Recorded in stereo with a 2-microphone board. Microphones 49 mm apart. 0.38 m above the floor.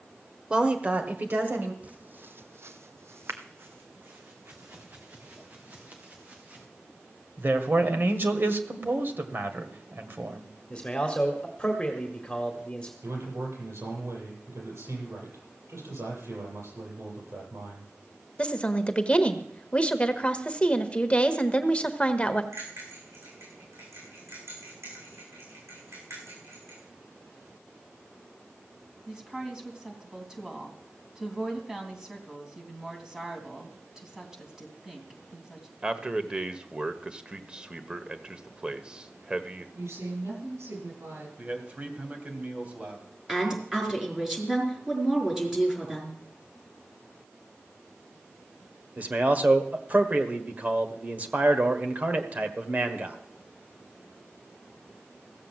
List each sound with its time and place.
0.5 s a woman speaking: 20° right (ahead or behind), 1.4 m; by 1.7 s 55° right (ahead or behind), 2 m
1.8 s footsteps: 35° right (ahead or behind), 1.1 m; by 6.7 s 30° right (ahead or behind), 3.5 m
7.4 s a man speaking: 50° right (ahead or behind), 1.6 m
10.7 s a man speaking: 20° left (ahead or behind), 1.8 m
13.0 s a man speaking: 85° right, 8.5 m
18.4 s a woman speaking: 25° left (ahead or behind), 1.2 m
22.5 s a bell: 85° right, 9.5 m
29.1 s a woman speaking: 10° right (ahead or behind), 3 m
35.8 s a man speaking: 20° right (ahead or behind), 1.1 m
39.8 s a woman speaking: 80° right, 10 m
41.4 s a man speaking: 30° right (ahead or behind), 2.5 m
43.3 s a woman speaking: 10° right (ahead or behind), 4.5 m
49.0 s a man speaking: 35° right (ahead or behind), 1.4 m